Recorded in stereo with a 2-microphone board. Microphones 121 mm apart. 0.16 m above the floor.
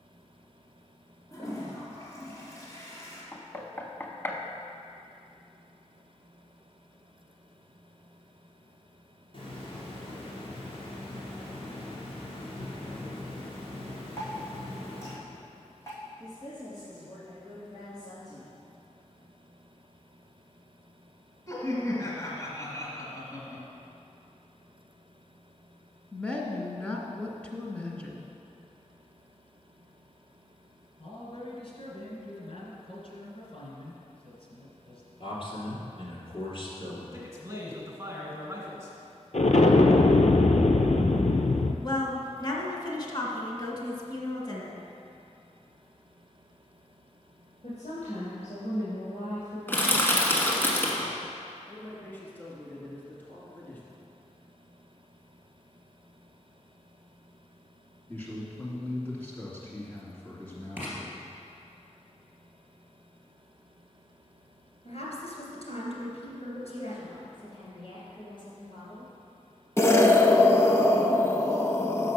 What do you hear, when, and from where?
1.3 s a toilet flushing: 25° left (ahead or behind), 2.5 m
3.3 s knocking: 20° left (ahead or behind), 0.7 m
9.3 s a hiss: 50° left (ahead or behind), 2.5 m
14.2 s dripping: 20° left (ahead or behind), 3 m
16.2 s a woman speaking: 35° left (ahead or behind), 2.5 m
21.5 s laughter: 25° left (ahead or behind), 1.6 m
26.1 s a woman speaking: 10° left (ahead or behind), 1.0 m
31.0 s a man speaking: 50° left (ahead or behind), 1.9 m
35.2 s a man speaking: 45° left (ahead or behind), 2 m
37.1 s a man speaking: 25° right (ahead or behind), 1.7 m
39.3 s an explosion: 75° left (ahead or behind), 0.6 m
41.8 s a woman speaking: 35° left (ahead or behind), 1.5 m
47.6 s a woman speaking: 65° left (ahead or behind), 2.5 m
49.7 s crushing: 15° left (ahead or behind), 1.3 m
51.7 s a man speaking: 15° left (ahead or behind), 2.5 m
58.1 s a man speaking: 10° left (ahead or behind), 2 m
60.8 s writing: 15° right (ahead or behind), 2.5 m
64.8 s a woman speaking: 60° left (ahead or behind), 2 m
66.7 s a woman speaking: 40° left (ahead or behind), 3 m
69.8 s an explosion: 25° left (ahead or behind), 0.5 m